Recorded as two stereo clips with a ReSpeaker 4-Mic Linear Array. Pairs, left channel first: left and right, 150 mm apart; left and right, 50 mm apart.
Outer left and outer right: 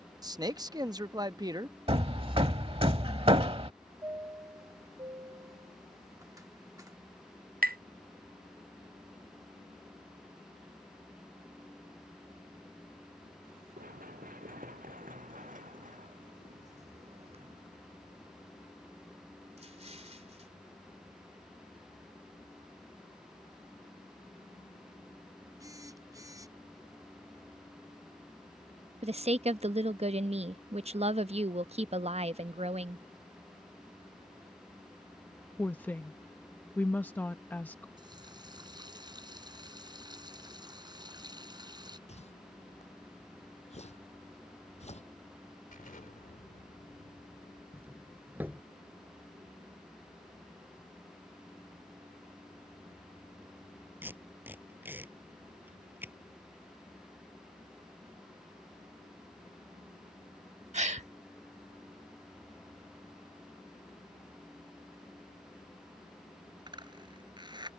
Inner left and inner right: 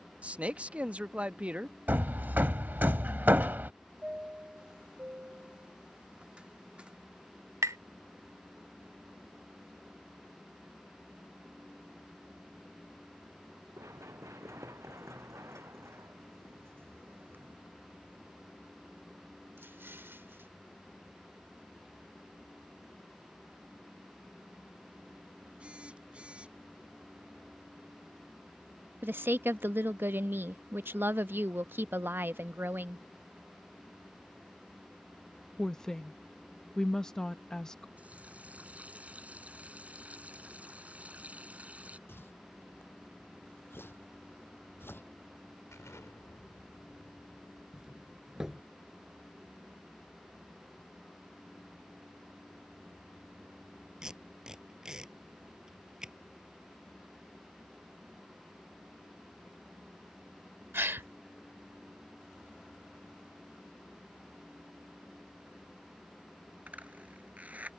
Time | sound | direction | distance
0.2 | a man speaking | 25° right (ahead or behind) | ?
1.9 | hammering | 40° right (ahead or behind) | ?
4.0 | a chime | 25° right (ahead or behind) | ?
7.6 | tapping | 75° right (ahead or behind) | ?
13.8 | running footsteps | 75° right (ahead or behind) | ?
19.6 | an explosion | 45° right (ahead or behind) | ?
25.6 | a phone buzzing | 25° right (ahead or behind) | ?
29.0 | a woman speaking | 45° right (ahead or behind) | ?
35.6 | a woman speaking | 10° left (ahead or behind) | ?
38.0 | a running tap | 30° right (ahead or behind) | ?
42.1 | a whoosh | 45° left (ahead or behind) | ?
45.7 | an explosion | 70° left (ahead or behind) | ?
47.7 | a doorbell | 10° right (ahead or behind) | ?
54.0 | tape being pulled | 15° right (ahead or behind) | ?
60.7 | a gasp | 50° right (ahead or behind) | ?
66.7 | a zipper | 30° right (ahead or behind) | ?